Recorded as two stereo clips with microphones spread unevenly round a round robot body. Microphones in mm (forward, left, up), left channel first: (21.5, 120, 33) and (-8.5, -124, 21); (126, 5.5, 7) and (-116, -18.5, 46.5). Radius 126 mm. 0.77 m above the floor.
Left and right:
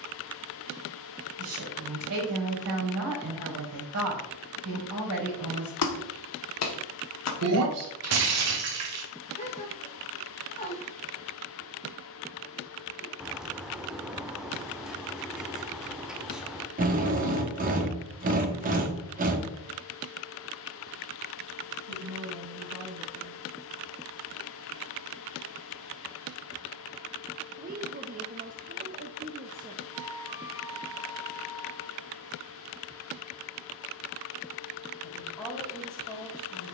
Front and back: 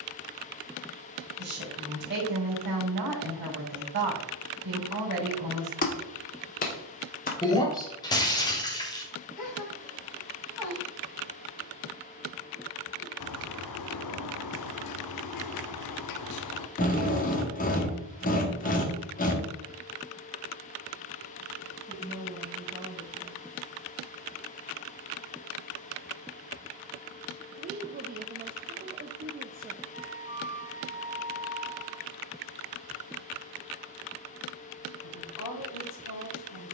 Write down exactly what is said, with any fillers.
The ship being taken, they found not in her what they thought, being already almost... Yes?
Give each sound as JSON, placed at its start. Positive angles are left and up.
{"t": 1.4, "sound": "a woman speaking", "azimuth_deg": -125, "distance_m": 4.5}
{"t": 5.8, "sound": "a clap", "azimuth_deg": 60, "distance_m": 1.5}
{"t": 7.4, "sound": "breaking glass", "azimuth_deg": -70, "distance_m": 1.8}
{"t": 9.4, "sound": "a gasp", "azimuth_deg": 20, "distance_m": 2.5}
{"t": 13.2, "sound": "a bird", "azimuth_deg": -10, "distance_m": 0.7}
{"t": 16.8, "sound": "a drill", "azimuth_deg": -45, "distance_m": 1.6}
{"t": 21.9, "sound": "a woman speaking", "azimuth_deg": -100, "distance_m": 4.5}
{"t": 27.6, "sound": "a woman speaking", "azimuth_deg": -125, "distance_m": 0.6}
{"t": 29.9, "sound": "a flute", "azimuth_deg": -25, "distance_m": 1.7}
{"t": 35.0, "sound": "a woman speaking", "azimuth_deg": 20, "distance_m": 4.5}